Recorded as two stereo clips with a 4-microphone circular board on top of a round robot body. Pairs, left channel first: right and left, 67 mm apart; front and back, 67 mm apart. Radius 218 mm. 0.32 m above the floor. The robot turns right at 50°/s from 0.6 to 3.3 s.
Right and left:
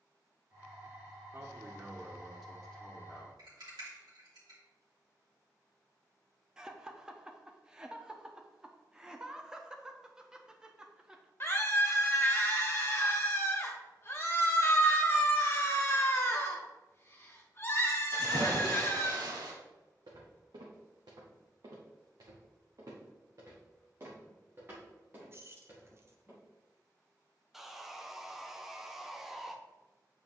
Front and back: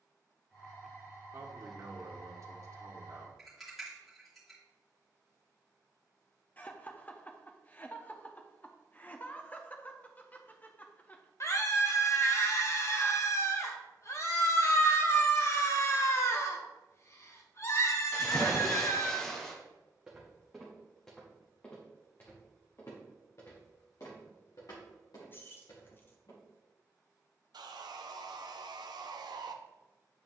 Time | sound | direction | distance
1.3 | a man speaking | 125° left | 1.6 m
3.4 | a rattle | 90° left | 3 m
6.6 | laughter | 25° left | 1.0 m
11.4 | a scream | 40° right | 1.8 m
18.1 | a splash | 80° left | 1.4 m
20.1 | footsteps | 100° left | 1.7 m
25.3 | keys jangling | 50° left | 1.1 m
27.5 | sawing | 175° left | 0.6 m